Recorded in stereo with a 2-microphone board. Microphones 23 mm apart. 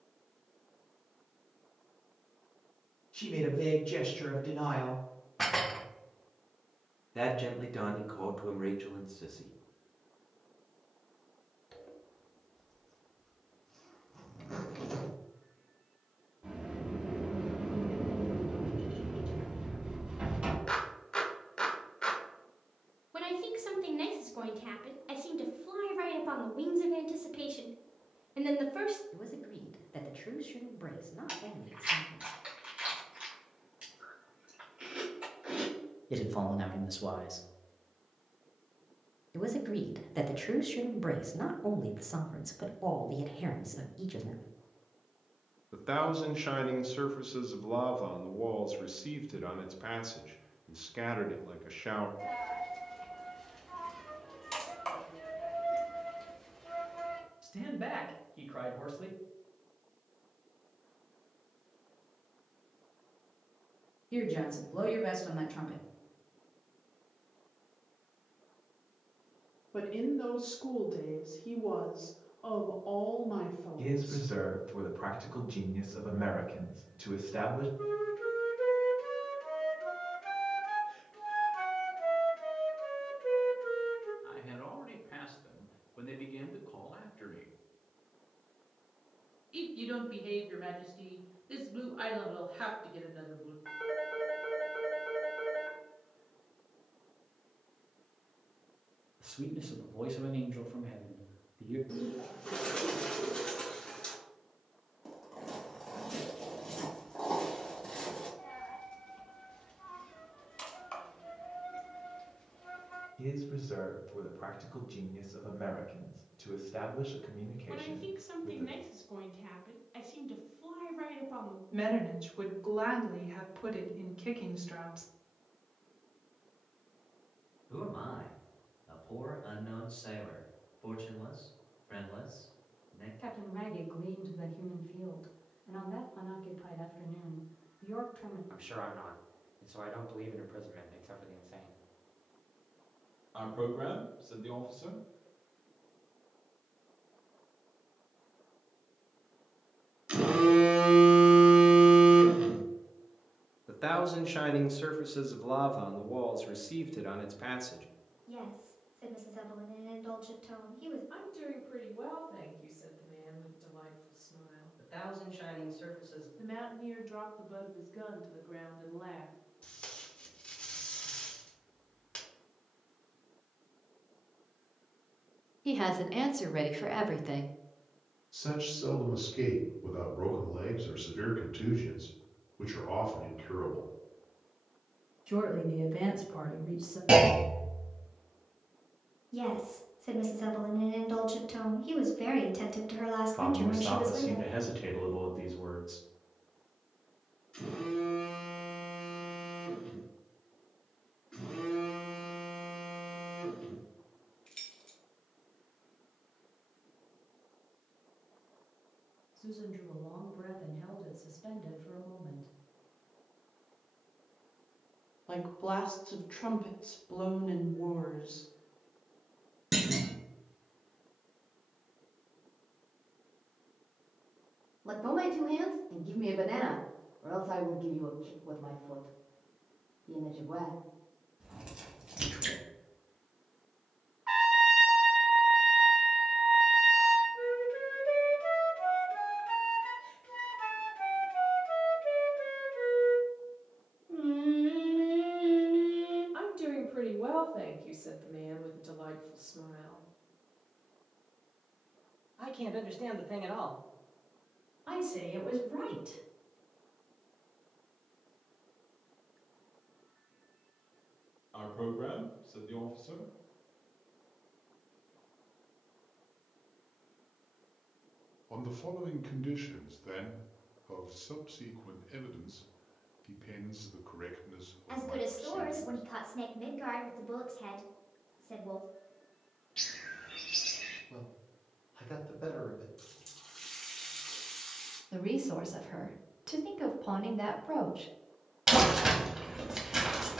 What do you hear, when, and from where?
3.1 s a man speaking: 65° left (ahead or behind), 1.6 m
5.4 s dishes clattering: 5° left (ahead or behind), 0.5 m
7.2 s a man speaking: 15° left (ahead or behind), 0.5 m
11.7 s a zipper: 15° left (ahead or behind), 0.5 m
16.4 s a sliding door: 70° right (ahead or behind), 1.9 m
20.7 s a clap: 40° left (ahead or behind), 0.6 m
23.1 s a woman speaking: 55° right (ahead or behind), 0.9 m
29.1 s a man speaking: 60° left (ahead or behind), 0.7 m
31.3 s chewing: 70° right (ahead or behind), 2.0 m
36.1 s a man speaking: 5° right (ahead or behind), 0.7 m
39.3 s a man speaking: 5° left (ahead or behind), 0.6 m
45.7 s a man speaking: 25° right (ahead or behind), 0.6 m
52.2 s a dropped coin: 15° left (ahead or behind), 1.0 m
57.4 s a man speaking: 40° right (ahead or behind), 1.0 m
64.1 s a woman speaking: 40° left (ahead or behind), 1.3 m
69.7 s a woman speaking: 50° left (ahead or behind), 0.6 m
73.8 s a man speaking: 65° right (ahead or behind), 1.3 m
77.8 s a flute: 25° left (ahead or behind), 0.6 m
84.2 s a man speaking: 80° left, 0.9 m
89.5 s a woman speaking: 50° right (ahead or behind), 1.5 m
93.7 s a phone ringing: 10° left (ahead or behind), 1.3 m
99.2 s a man speaking: 40° right (ahead or behind), 0.7 m
101.9 s a bird: 50° left (ahead or behind), 1.4 m
105.0 s footsteps: 5° right (ahead or behind), 1.7 m; by 108.3 s 50° left (ahead or behind), 2.0 m
108.4 s a dropped coin: 55° left (ahead or behind), 0.9 m
113.2 s a man speaking: 10° right (ahead or behind), 0.7 m
117.7 s a woman speaking: 25° right (ahead or behind), 1.0 m
121.7 s a woman speaking: 40° right (ahead or behind), 0.8 m
127.7 s a man speaking: 75° left (ahead or behind), 1.7 m
133.2 s a woman speaking: 60° left (ahead or behind), 1.2 m
138.5 s a man speaking: 55° right (ahead or behind), 1.0 m
143.3 s a man speaking: 40° right (ahead or behind), 1.5 m
150.1 s a phone buzzing: 65° right (ahead or behind), 0.5 m
153.7 s a man speaking: 5° left (ahead or behind), 0.6 m
158.3 s a woman speaking: 60° right (ahead or behind), 1.7 m
161.1 s a woman speaking: 35° left (ahead or behind), 1.0 m
164.8 s a man speaking: 30° left (ahead or behind), 1.9 m
166.4 s a woman speaking: 5° left (ahead or behind), 0.9 m
169.6 s tape being pulled: 65° left (ahead or behind), 0.7 m
175.7 s a woman speaking: 10° left (ahead or behind), 0.5 m
178.3 s a man speaking: 5° left (ahead or behind), 1.4 m
185.3 s a woman speaking: 45° right (ahead or behind), 1.2 m
187.1 s a clunk: 55° right (ahead or behind), 0.9 m
189.3 s a woman speaking: 10° right (ahead or behind), 1.1 m
193.4 s a man speaking: centre (ahead or behind), 0.6 m
197.5 s a phone buzzing: 45° left (ahead or behind), 1.9 m
204.5 s keys jangling: 35° left (ahead or behind), 0.6 m
209.4 s a woman speaking: 5° left (ahead or behind), 1.7 m
215.3 s a woman speaking: 70° left (ahead or behind), 0.9 m
219.7 s a clunk: 15° right (ahead or behind), 0.6 m
224.8 s a woman speaking: 75° right (ahead or behind), 0.7 m
231.4 s a crack: 45° right (ahead or behind), 1.0 m
234.3 s a trumpet: 25° right (ahead or behind), 0.8 m
237.3 s a flute: 75° left (ahead or behind), 0.7 m
244.1 s singing: 75° right (ahead or behind), 0.8 m
246.3 s a woman speaking: 60° right (ahead or behind), 1.5 m
252.4 s a man speaking: 65° right (ahead or behind), 1.5 m
254.9 s a woman speaking: 65° right (ahead or behind), 2.0 m
261.5 s a man speaking: 80° left, 1.7 m
268.5 s a man speaking: 5° left (ahead or behind), 0.6 m
274.9 s a woman speaking: 30° left (ahead or behind), 1.2 m
279.8 s a bird: 30° left (ahead or behind), 0.9 m
281.1 s a man speaking: 55° left (ahead or behind), 1.1 m
283.0 s a running tap: 20° left (ahead or behind), 0.8 m
285.1 s a woman speaking: 25° right (ahead or behind), 0.9 m
288.7 s crumpling: 25° right (ahead or behind), 0.9 m